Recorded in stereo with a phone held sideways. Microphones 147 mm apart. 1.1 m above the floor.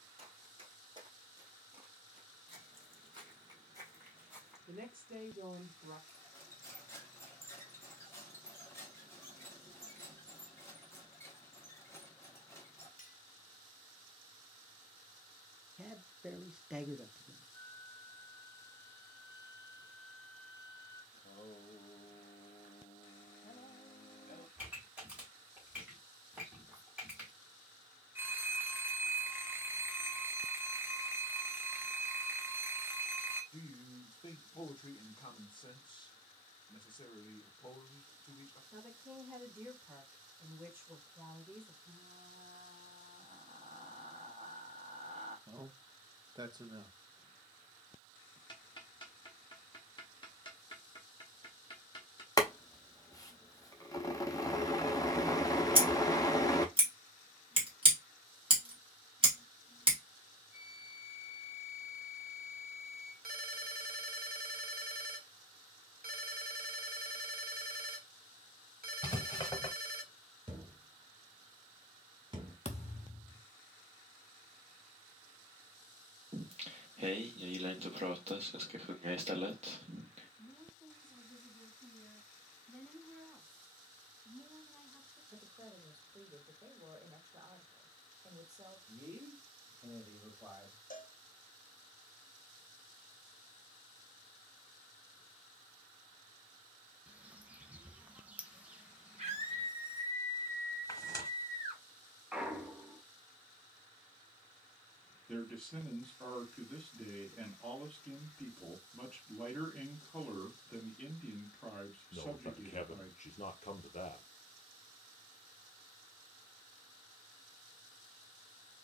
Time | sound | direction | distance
0.2 | running footsteps | 40° right (ahead or behind) | 1.5 m
2.5 | footsteps | 45° right (ahead or behind) | 2.5 m
4.7 | a woman speaking | 75° right (ahead or behind) | 1.0 m
6.1 | cutlery clinking | 15° left (ahead or behind) | 1.1 m
13.0 | cutlery clinking | 60° left (ahead or behind) | 0.8 m
15.8 | a man speaking | 5° right (ahead or behind) | 0.5 m
17.5 | a flute | 20° left (ahead or behind) | 0.6 m
21.1 | singing | 70° left (ahead or behind) | 0.7 m
24.6 | a pop | 10° right (ahead or behind) | 1.9 m
28.1 | a phone ringing | 15° right (ahead or behind) | 0.5 m
33.5 | a man speaking | 30° left (ahead or behind) | 1.0 m
38.7 | a woman speaking | 15° right (ahead or behind) | 1.5 m
41.9 | frying | 55° right (ahead or behind) | 1.8 m
45.5 | a man speaking | 30° right (ahead or behind) | 0.6 m
48.5 | ticking | 35° left (ahead or behind) | 0.8 m
52.4 | boiling | 25° left (ahead or behind) | 0.5 m
55.8 | scissors | 35° right (ahead or behind) | 1.6 m
60.5 | a flute | centre (ahead or behind) | 1.7 m
63.2 | a ringtone | 80° right | 0.8 m
69.0 | writing | 30° left (ahead or behind) | 1.0 m
70.5 | a thud | 30° right (ahead or behind) | 1.1 m
72.7 | a thud | 45° left (ahead or behind) | 0.7 m
76.3 | singing | 45° right (ahead or behind) | 0.9 m
80.4 | a woman speaking | 5° left (ahead or behind) | 1.4 m
85.3 | a woman speaking | 25° right (ahead or behind) | 1.3 m
88.9 | a man speaking | 15° right (ahead or behind) | 2 m
90.9 | a cowbell | 65° left (ahead or behind) | 0.6 m
97.1 | a bird | 10° right (ahead or behind) | 0.5 m
99.2 | a scream | 45° right (ahead or behind) | 1.8 m
100.9 | tearing paper | 25° left (ahead or behind) | 1.1 m
102.3 | a clunk | 5° right (ahead or behind) | 0.7 m
105.3 | a man speaking | 5° left (ahead or behind) | 1.5 m
112.1 | a man speaking | 50° left (ahead or behind) | 0.6 m